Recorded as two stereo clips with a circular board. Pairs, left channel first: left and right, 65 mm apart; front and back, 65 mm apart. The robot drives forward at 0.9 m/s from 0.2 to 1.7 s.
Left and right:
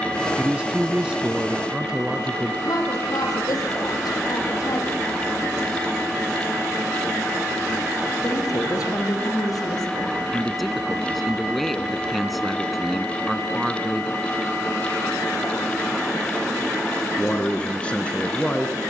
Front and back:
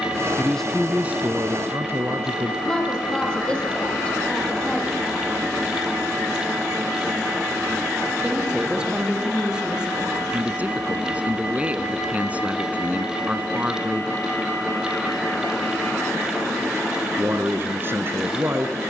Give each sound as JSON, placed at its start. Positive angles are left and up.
{"t": 0.4, "sound": "a man speaking", "azimuth_deg": -50, "distance_m": 1.1}
{"t": 2.6, "sound": "a woman speaking", "azimuth_deg": 75, "distance_m": 7.0}
{"t": 8.2, "sound": "a woman speaking", "azimuth_deg": 105, "distance_m": 5.0}
{"t": 10.3, "sound": "a man speaking", "azimuth_deg": 175, "distance_m": 1.2}
{"t": 17.2, "sound": "a man speaking", "azimuth_deg": 150, "distance_m": 1.5}